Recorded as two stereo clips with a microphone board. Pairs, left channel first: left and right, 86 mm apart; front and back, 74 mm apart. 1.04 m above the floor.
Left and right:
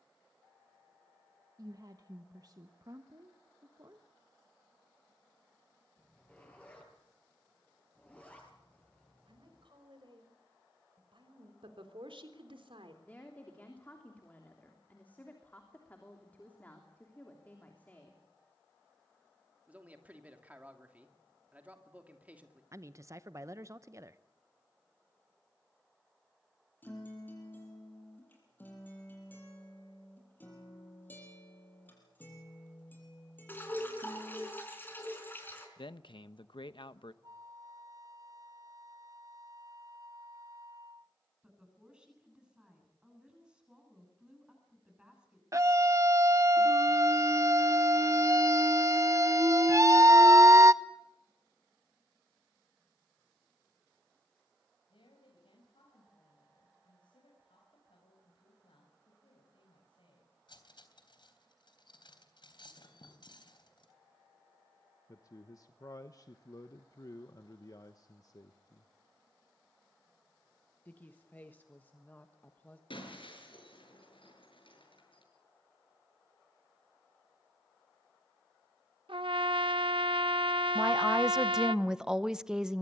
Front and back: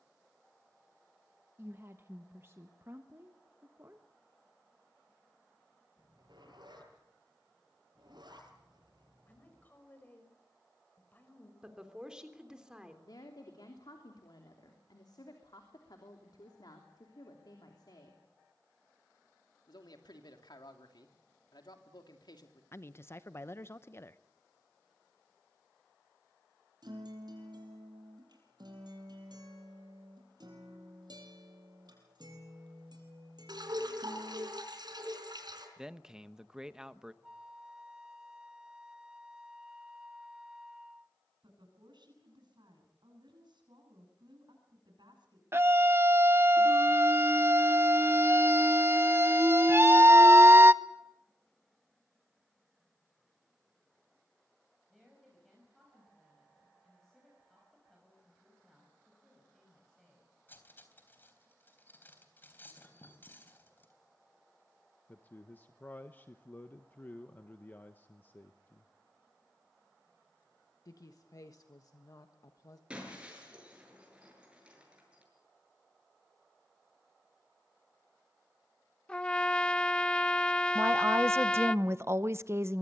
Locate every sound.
1.6 s a woman speaking: 130° right, 1.3 m
6.0 s a zipper: 165° left, 9.5 m
9.3 s a woman speaking: 65° right, 5 m
11.6 s a woman speaking: 100° right, 3.5 m
13.1 s a woman speaking: 20° left, 3 m
19.7 s a man speaking: 15° right, 2.5 m
22.7 s a man speaking: 45° right, 0.6 m
26.8 s a guitar: 160° left, 5.5 m
33.5 s dripping: 160° left, 5 m
35.8 s a man speaking: 100° left, 1.0 m
37.2 s a flute: 105° right, 0.8 m
41.4 s a woman speaking: 170° right, 10 m
45.5 s a scream: 130° right, 0.9 m
54.9 s a woman speaking: 90° left, 5.5 m
60.5 s cutlery clinking: 65° left, 3.5 m
65.1 s a man speaking: 55° left, 1.0 m
70.8 s a woman speaking: 25° left, 1.4 m
72.9 s breaking glass: 105° left, 7.5 m
79.1 s a trumpet: 75° right, 0.7 m
80.8 s a woman speaking: 165° right, 0.8 m